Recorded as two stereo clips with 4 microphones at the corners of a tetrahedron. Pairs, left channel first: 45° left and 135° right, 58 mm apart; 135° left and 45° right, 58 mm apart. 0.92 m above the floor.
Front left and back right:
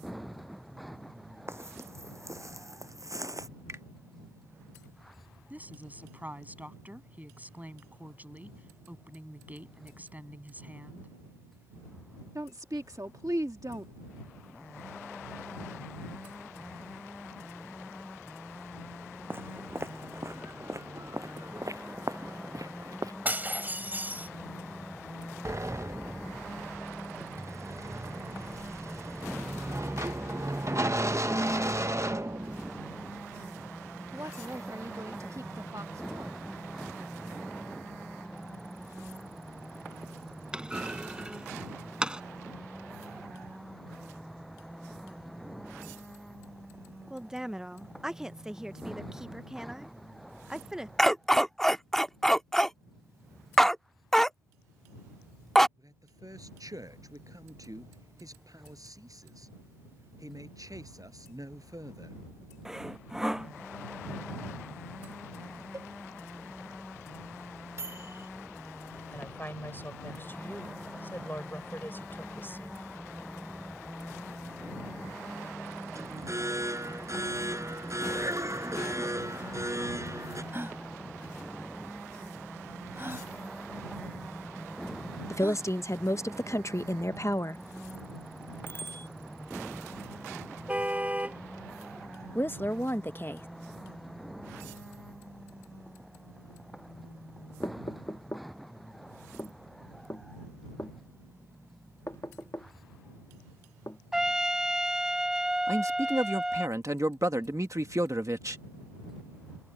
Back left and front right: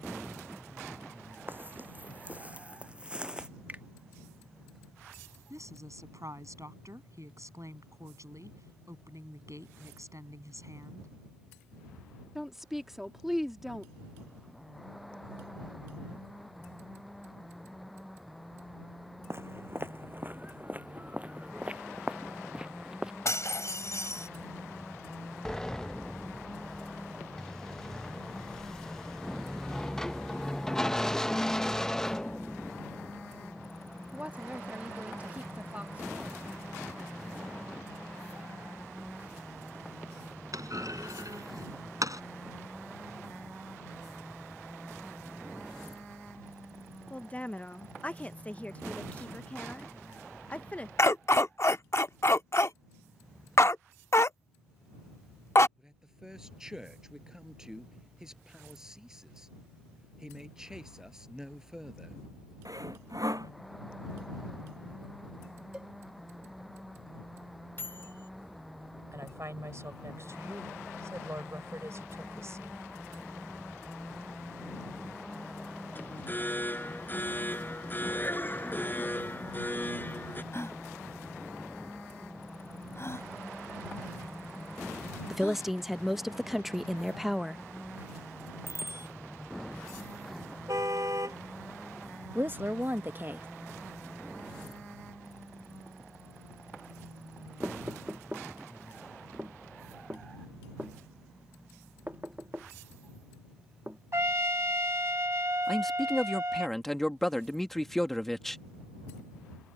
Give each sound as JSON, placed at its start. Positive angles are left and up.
{"t": 1.5, "sound": "footsteps", "azimuth_deg": -95}
{"t": 3.7, "sound": "a finger snap", "azimuth_deg": -105}
{"t": 5.5, "sound": "a woman speaking", "azimuth_deg": -70}
{"t": 12.3, "sound": "a woman speaking", "azimuth_deg": -130}
{"t": 19.3, "sound": "footsteps", "azimuth_deg": -85}
{"t": 23.2, "sound": "breaking glass", "azimuth_deg": 165}
{"t": 25.4, "sound": "a sliding door", "azimuth_deg": -145}
{"t": 34.1, "sound": "a woman speaking", "azimuth_deg": -110}
{"t": 40.5, "sound": "a clunk", "azimuth_deg": -60}
{"t": 47.1, "sound": "a woman speaking", "azimuth_deg": 160}
{"t": 51.0, "sound": "a dog barking", "azimuth_deg": 130}
{"t": 55.8, "sound": "a man speaking", "azimuth_deg": -125}
{"t": 62.6, "sound": "sawing", "azimuth_deg": -55}
{"t": 65.7, "sound": "a cowbell", "azimuth_deg": -120}
{"t": 67.8, "sound": "a microwave", "azimuth_deg": -175}
{"t": 69.1, "sound": "a woman speaking", "azimuth_deg": -5}
{"t": 76.0, "sound": "an alarm", "azimuth_deg": -170}
{"t": 80.5, "sound": "a gasp", "azimuth_deg": 175}
{"t": 85.3, "sound": "a woman speaking", "azimuth_deg": 40}
{"t": 88.7, "sound": "a bicycle bell", "azimuth_deg": -5}
{"t": 90.7, "sound": "a car horn", "azimuth_deg": -70}
{"t": 92.3, "sound": "a woman speaking", "azimuth_deg": 0}
{"t": 97.6, "sound": "knocking", "azimuth_deg": 15}
{"t": 104.1, "sound": "a trumpet", "azimuth_deg": -55}
{"t": 105.7, "sound": "a man speaking", "azimuth_deg": -140}